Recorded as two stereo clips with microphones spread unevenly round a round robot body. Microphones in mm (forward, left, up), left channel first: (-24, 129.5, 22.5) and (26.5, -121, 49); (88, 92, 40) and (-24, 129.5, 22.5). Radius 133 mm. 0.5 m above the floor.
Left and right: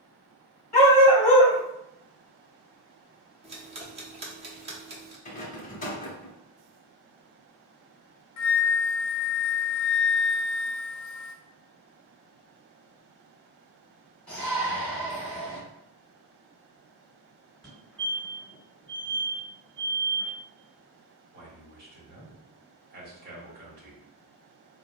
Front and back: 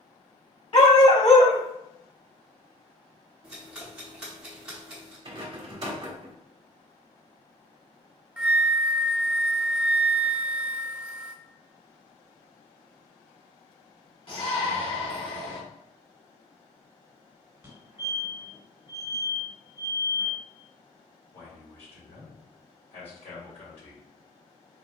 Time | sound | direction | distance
0.7 | a dog barking | 20° left | 1.4 m
3.4 | ticking | 135° right | 1.0 m
5.2 | a rattle | 145° left | 1.1 m
8.4 | a flute | 80° left | 0.7 m
14.3 | a shout | 20° left | 1.8 m
17.6 | a fire alarm | 175° left | 2.0 m
21.3 | a man speaking | 35° right | 1.8 m